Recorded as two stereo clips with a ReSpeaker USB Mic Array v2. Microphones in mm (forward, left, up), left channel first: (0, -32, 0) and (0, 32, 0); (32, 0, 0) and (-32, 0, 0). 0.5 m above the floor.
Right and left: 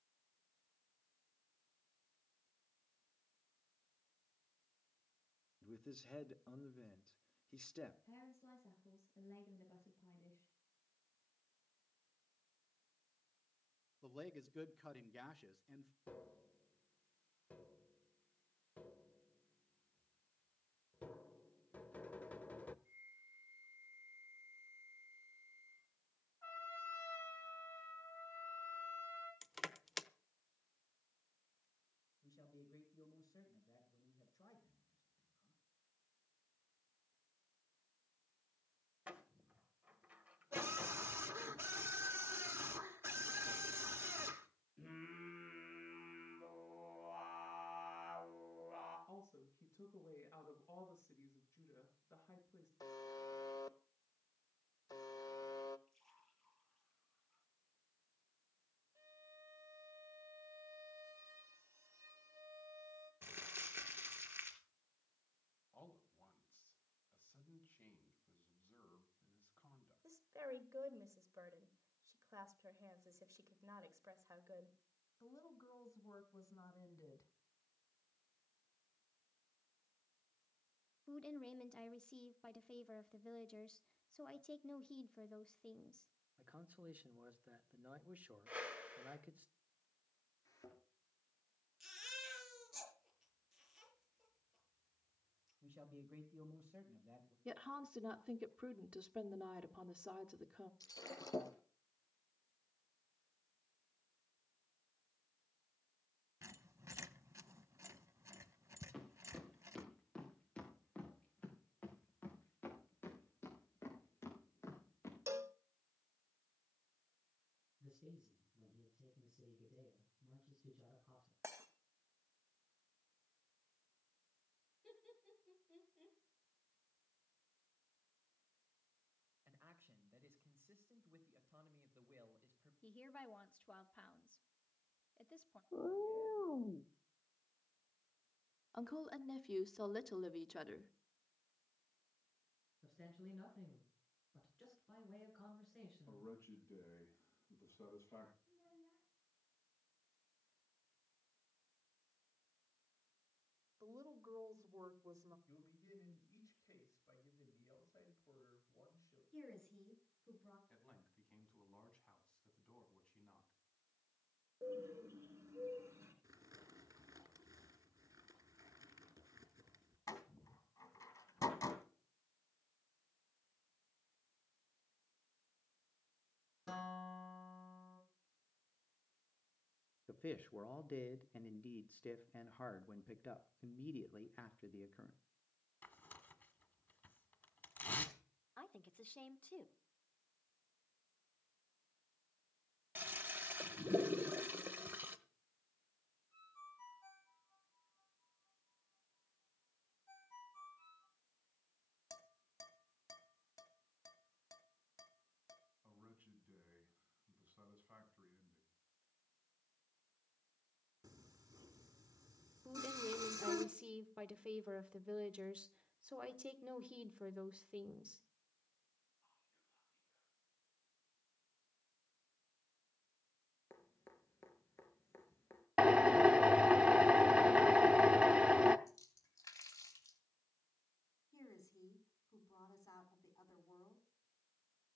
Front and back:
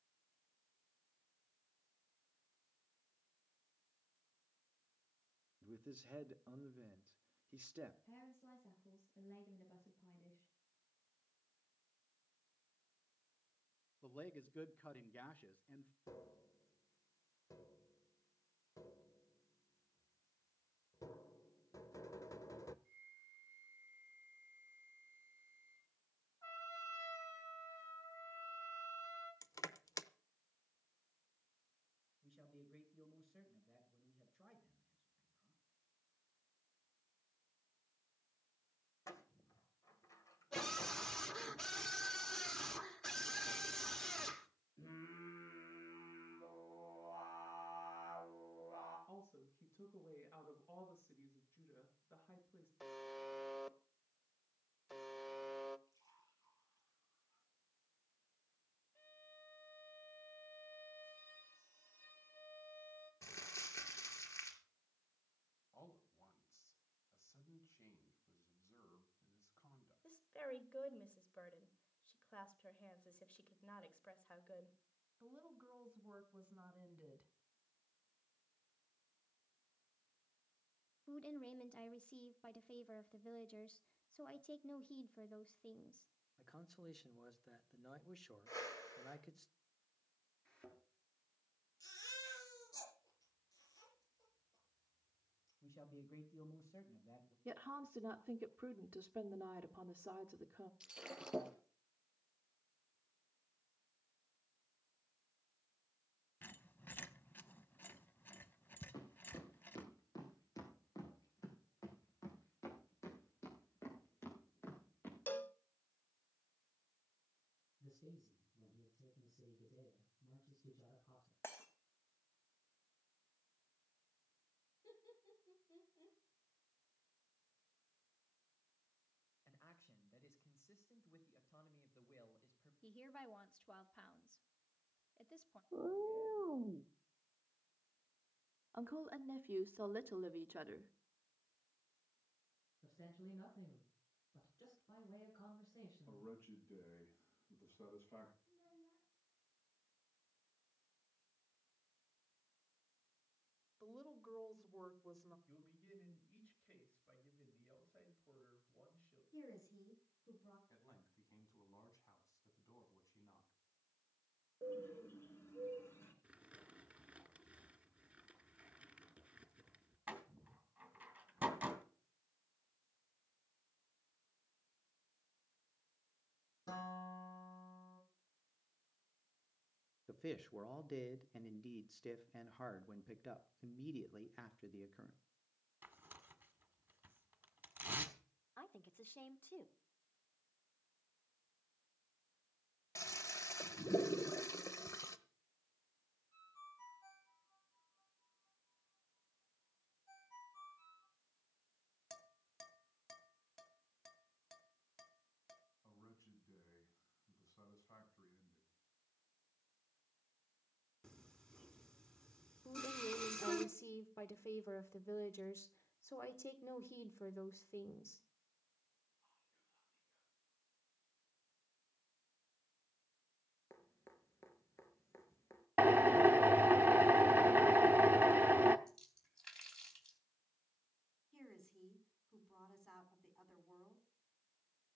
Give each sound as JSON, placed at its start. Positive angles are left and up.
{"t": 5.6, "sound": "a man speaking", "azimuth_deg": -145, "distance_m": 0.7}
{"t": 8.0, "sound": "a woman speaking", "azimuth_deg": -50, "distance_m": 8.0}
{"t": 14.0, "sound": "a man speaking", "azimuth_deg": 0, "distance_m": 0.7}
{"t": 16.1, "sound": "tapping", "azimuth_deg": -25, "distance_m": 0.6}
{"t": 22.9, "sound": "a flute", "azimuth_deg": 55, "distance_m": 2.5}
{"t": 26.4, "sound": "a trumpet", "azimuth_deg": -35, "distance_m": 5.5}
{"t": 29.4, "sound": "crushing", "azimuth_deg": -5, "distance_m": 0.7}
{"t": 32.2, "sound": "a man speaking", "azimuth_deg": -85, "distance_m": 6.0}
{"t": 39.1, "sound": "a door slam", "azimuth_deg": 20, "distance_m": 1.9}
{"t": 40.5, "sound": "a scream", "azimuth_deg": 80, "distance_m": 1.7}
{"t": 44.8, "sound": "singing", "azimuth_deg": -10, "distance_m": 8.0}
{"t": 49.1, "sound": "a woman speaking", "azimuth_deg": -50, "distance_m": 8.5}
{"t": 52.8, "sound": "a buzzer", "azimuth_deg": -90, "distance_m": 0.7}
{"t": 55.9, "sound": "a splash", "azimuth_deg": -15, "distance_m": 7.0}
{"t": 59.0, "sound": "a violin", "azimuth_deg": 50, "distance_m": 1.8}
{"t": 63.2, "sound": "crumpling", "azimuth_deg": 35, "distance_m": 3.0}
{"t": 65.7, "sound": "a man speaking", "azimuth_deg": -35, "distance_m": 3.0}
{"t": 70.0, "sound": "a woman speaking", "azimuth_deg": 65, "distance_m": 1.8}
{"t": 75.2, "sound": "a woman speaking", "azimuth_deg": -110, "distance_m": 2.5}
{"t": 81.1, "sound": "a woman speaking", "azimuth_deg": -40, "distance_m": 0.8}
{"t": 86.4, "sound": "a man speaking", "azimuth_deg": 80, "distance_m": 0.9}
{"t": 88.5, "sound": "a whoosh", "azimuth_deg": 20, "distance_m": 4.0}
{"t": 90.5, "sound": "a thud", "azimuth_deg": -75, "distance_m": 4.0}
{"t": 91.8, "sound": "a baby crying", "azimuth_deg": 0, "distance_m": 7.5}
{"t": 95.6, "sound": "a man speaking", "azimuth_deg": 25, "distance_m": 3.0}
{"t": 97.5, "sound": "a woman speaking", "azimuth_deg": 140, "distance_m": 1.0}
{"t": 100.8, "sound": "breaking glass", "azimuth_deg": -100, "distance_m": 5.0}
{"t": 106.4, "sound": "a squeak", "azimuth_deg": 55, "distance_m": 0.6}
{"t": 108.9, "sound": "footsteps", "azimuth_deg": -5, "distance_m": 5.0}
{"t": 115.3, "sound": "a cowbell", "azimuth_deg": 55, "distance_m": 0.5}
{"t": 117.8, "sound": "a man speaking", "azimuth_deg": 10, "distance_m": 8.0}
{"t": 121.4, "sound": "breaking glass", "azimuth_deg": 50, "distance_m": 2.0}
{"t": 124.8, "sound": "laughter", "azimuth_deg": -15, "distance_m": 9.5}
{"t": 129.4, "sound": "a man speaking", "azimuth_deg": 40, "distance_m": 2.0}
{"t": 132.8, "sound": "a woman speaking", "azimuth_deg": -55, "distance_m": 0.9}
{"t": 135.7, "sound": "a cat meowing", "azimuth_deg": -140, "distance_m": 0.6}
{"t": 138.7, "sound": "a woman speaking", "azimuth_deg": -170, "distance_m": 0.8}
{"t": 142.8, "sound": "a man speaking", "azimuth_deg": -10, "distance_m": 7.5}
{"t": 146.1, "sound": "a man speaking", "azimuth_deg": -50, "distance_m": 8.5}
{"t": 148.5, "sound": "a child speaking", "azimuth_deg": -5, "distance_m": 9.5}
{"t": 153.8, "sound": "a woman speaking", "azimuth_deg": 90, "distance_m": 1.6}
{"t": 155.5, "sound": "a man speaking", "azimuth_deg": -70, "distance_m": 7.5}
{"t": 159.3, "sound": "a woman speaking", "azimuth_deg": -15, "distance_m": 8.0}
{"t": 160.7, "sound": "a man speaking", "azimuth_deg": -20, "distance_m": 4.5}
{"t": 164.6, "sound": "a bird", "azimuth_deg": 50, "distance_m": 2.5}
{"t": 166.2, "sound": "crumpling", "azimuth_deg": 110, "distance_m": 2.0}
{"t": 170.1, "sound": "a door slam", "azimuth_deg": -110, "distance_m": 2.0}
{"t": 176.7, "sound": "a guitar", "azimuth_deg": 0, "distance_m": 8.0}
{"t": 180.1, "sound": "a man speaking", "azimuth_deg": -85, "distance_m": 0.7}
{"t": 185.8, "sound": "tearing paper", "azimuth_deg": -135, "distance_m": 1.7}
{"t": 188.6, "sound": "a woman speaking", "azimuth_deg": -40, "distance_m": 0.9}
{"t": 192.9, "sound": "a toilet flushing", "azimuth_deg": 35, "distance_m": 1.0}
{"t": 196.3, "sound": "a ringtone", "azimuth_deg": -40, "distance_m": 9.0}
{"t": 202.1, "sound": "dishes clattering", "azimuth_deg": -80, "distance_m": 2.5}
{"t": 205.8, "sound": "a man speaking", "azimuth_deg": 25, "distance_m": 4.5}
{"t": 211.0, "sound": "singing", "azimuth_deg": 80, "distance_m": 2.0}
{"t": 212.7, "sound": "a woman speaking", "azimuth_deg": 20, "distance_m": 1.5}
{"t": 219.2, "sound": "whispering", "azimuth_deg": -45, "distance_m": 3.5}
{"t": 223.7, "sound": "dripping", "azimuth_deg": -45, "distance_m": 2.5}
{"t": 225.8, "sound": "a drill", "azimuth_deg": 145, "distance_m": 0.9}
{"t": 228.9, "sound": "a splash", "azimuth_deg": -80, "distance_m": 3.0}
{"t": 231.3, "sound": "a woman speaking", "azimuth_deg": -85, "distance_m": 4.0}